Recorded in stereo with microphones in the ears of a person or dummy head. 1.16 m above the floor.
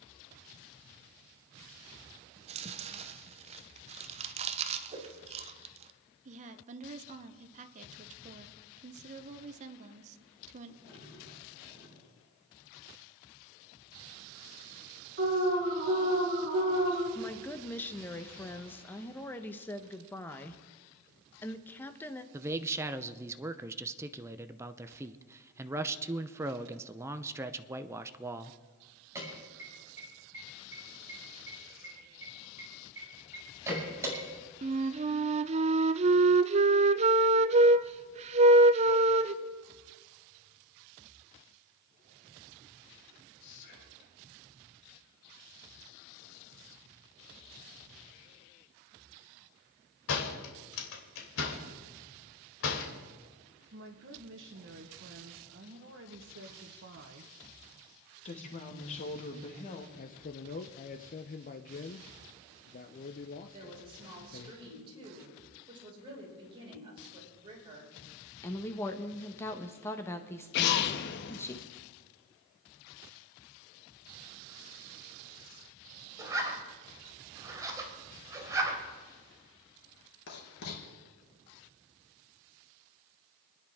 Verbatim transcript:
He had under his arm a package which bore considerable resemblance to an My good missionary friends, I had already said goodbye, and the captain and... The vague shadows of these workers gesticulated about their feet and rushed to and fro against a long stretch of whitewashed wall. My good missionary friends, I had already said goodbye. Just round the shoulder of the hill. As for the note I had sent him by Jim, that worthy lost it. There was a small stream, too, which was really the beginning of Swift River. Emily Wharton had doubtless thought about these things, and she...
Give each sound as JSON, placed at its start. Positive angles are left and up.
{"t": 2.4, "sound": "chewing", "side_deg": -25, "distance_m": 0.7}
{"t": 4.9, "sound": "a whoosh", "side_deg": -40, "distance_m": 3.5}
{"t": 6.2, "sound": "a woman speaking", "side_deg": -40, "distance_m": 0.9}
{"t": 10.8, "sound": "dripping", "side_deg": 75, "distance_m": 6.5}
{"t": 15.2, "sound": "an alarm", "side_deg": -50, "distance_m": 6.0}
{"t": 17.1, "sound": "a woman speaking", "side_deg": 10, "distance_m": 1.0}
{"t": 22.3, "sound": "a man speaking", "side_deg": -15, "distance_m": 0.7}
{"t": 29.1, "sound": "an alarm", "side_deg": -15, "distance_m": 6.5}
{"t": 34.6, "sound": "a flute", "side_deg": -30, "distance_m": 0.6}
{"t": 43.4, "sound": "whispering", "side_deg": 65, "distance_m": 4.0}
{"t": 50.1, "sound": "a door slam", "side_deg": 75, "distance_m": 3.0}
{"t": 53.7, "sound": "a woman speaking", "side_deg": -60, "distance_m": 1.4}
{"t": 58.2, "sound": "a woman speaking", "side_deg": 40, "distance_m": 1.9}
{"t": 60.0, "sound": "a man speaking", "side_deg": 45, "distance_m": 0.7}
{"t": 63.5, "sound": "a woman speaking", "side_deg": -30, "distance_m": 6.0}
{"t": 68.4, "sound": "a woman speaking", "side_deg": 15, "distance_m": 1.1}
{"t": 70.5, "sound": "an explosion", "side_deg": 60, "distance_m": 1.1}
{"t": 76.2, "sound": "a zipper", "side_deg": -20, "distance_m": 3.0}
{"t": 80.3, "sound": "writing", "side_deg": 70, "distance_m": 4.0}